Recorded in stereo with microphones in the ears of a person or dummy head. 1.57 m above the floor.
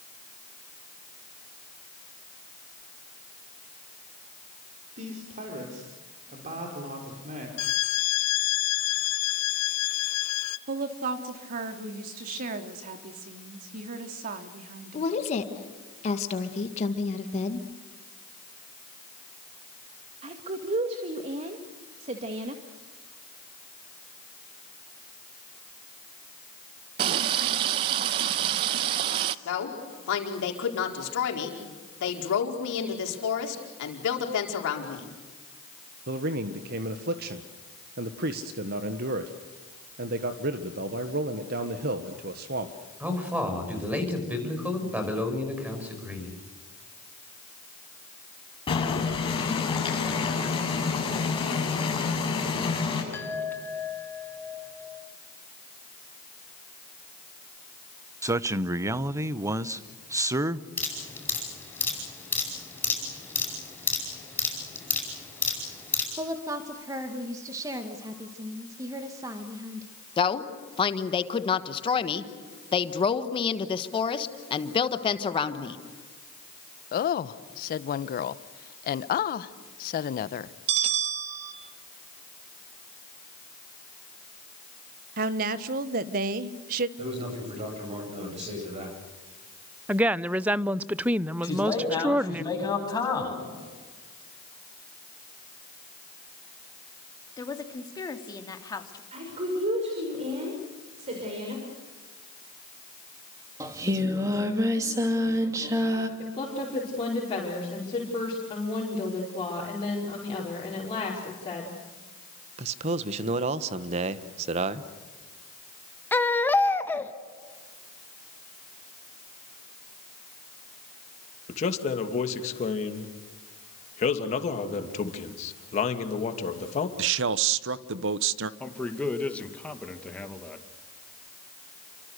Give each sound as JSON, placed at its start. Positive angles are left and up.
{"t": 5.0, "sound": "a man speaking", "side_deg": -45, "distance_m": 4.5}
{"t": 7.6, "sound": "a violin", "side_deg": 75, "distance_m": 0.9}
{"t": 10.7, "sound": "a woman speaking", "side_deg": -55, "distance_m": 2.5}
{"t": 14.9, "sound": "a woman speaking", "side_deg": 35, "distance_m": 2.0}
{"t": 20.2, "sound": "a woman speaking", "side_deg": -35, "distance_m": 2.0}
{"t": 27.0, "sound": "a running tap", "side_deg": -30, "distance_m": 0.7}
{"t": 29.4, "sound": "a woman speaking", "side_deg": 75, "distance_m": 4.5}
{"t": 36.1, "sound": "a man speaking", "side_deg": -60, "distance_m": 1.6}
{"t": 43.0, "sound": "a man speaking", "side_deg": -15, "distance_m": 5.5}
{"t": 48.7, "sound": "boiling", "side_deg": 25, "distance_m": 6.5}
{"t": 53.1, "sound": "a chime", "side_deg": 10, "distance_m": 1.4}
{"t": 58.2, "sound": "a man speaking", "side_deg": -20, "distance_m": 0.8}
{"t": 60.8, "sound": "dripping", "side_deg": 10, "distance_m": 10.0}
{"t": 66.2, "sound": "a woman speaking", "side_deg": -20, "distance_m": 2.0}
{"t": 70.2, "sound": "a woman speaking", "side_deg": 25, "distance_m": 1.4}
{"t": 76.9, "sound": "a woman speaking", "side_deg": 50, "distance_m": 1.0}
{"t": 80.7, "sound": "a bell", "side_deg": -40, "distance_m": 3.0}
{"t": 85.2, "sound": "a woman speaking", "side_deg": -55, "distance_m": 1.5}
{"t": 87.0, "sound": "a man speaking", "side_deg": -45, "distance_m": 9.5}
{"t": 89.9, "sound": "a woman speaking", "side_deg": -10, "distance_m": 0.6}
{"t": 91.4, "sound": "a man speaking", "side_deg": 15, "distance_m": 9.0}
{"t": 97.4, "sound": "a woman speaking", "side_deg": 15, "distance_m": 3.0}
{"t": 99.1, "sound": "a woman speaking", "side_deg": -45, "distance_m": 5.5}
{"t": 103.6, "sound": "singing", "side_deg": -20, "distance_m": 2.5}
{"t": 106.2, "sound": "a woman speaking", "side_deg": 25, "distance_m": 5.0}
{"t": 112.6, "sound": "a man speaking", "side_deg": -40, "distance_m": 1.4}
{"t": 116.1, "sound": "a baby crying", "side_deg": 10, "distance_m": 1.2}
{"t": 121.5, "sound": "a man speaking", "side_deg": 35, "distance_m": 2.5}
{"t": 127.0, "sound": "a man speaking", "side_deg": -75, "distance_m": 1.1}
{"t": 128.6, "sound": "a man speaking", "side_deg": 5, "distance_m": 2.0}